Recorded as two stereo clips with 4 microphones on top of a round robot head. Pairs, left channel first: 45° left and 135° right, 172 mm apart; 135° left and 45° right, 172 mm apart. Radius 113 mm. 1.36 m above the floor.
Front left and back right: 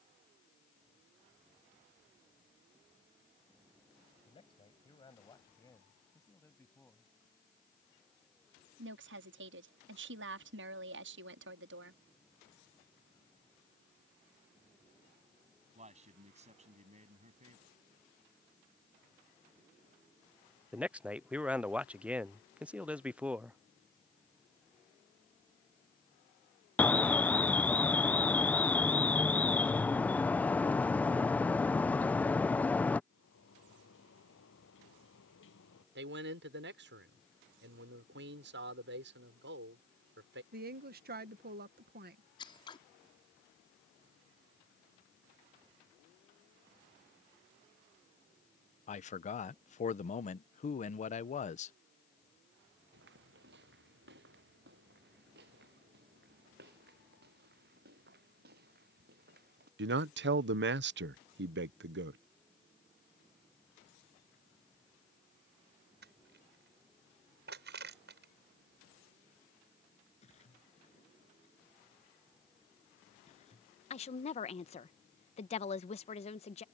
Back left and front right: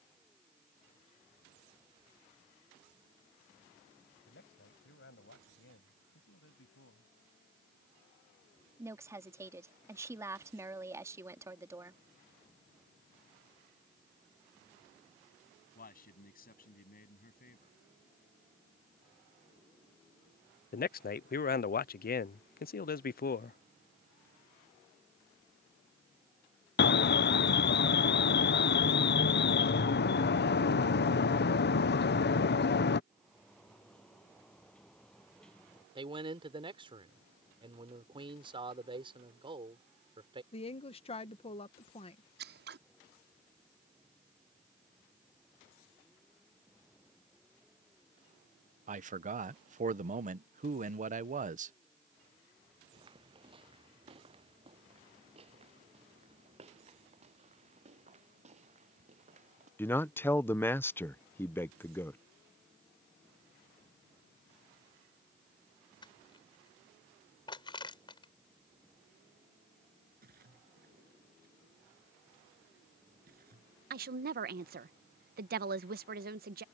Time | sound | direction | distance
4.3 | a man speaking | 105° left | ?
8.8 | a woman speaking | 120° right | ?
15.8 | a man speaking | 175° left | ?
20.7 | a man speaking | 145° left | ?
26.8 | an alarm | 130° left | ?
33.1 | a sliding door | 50° left | ?
36.0 | a man speaking | 110° right | ?
40.5 | a woman speaking | 170° right | ?
42.4 | scissors | 20° right | ?
48.9 | a man speaking | straight ahead | ?
52.9 | footsteps | 110° right | ?
59.8 | a man speaking | 150° right | ?
66.0 | crushing | 160° right | ?
70.2 | a splash | 10° right | ?
73.9 | a woman speaking | 10° right | ?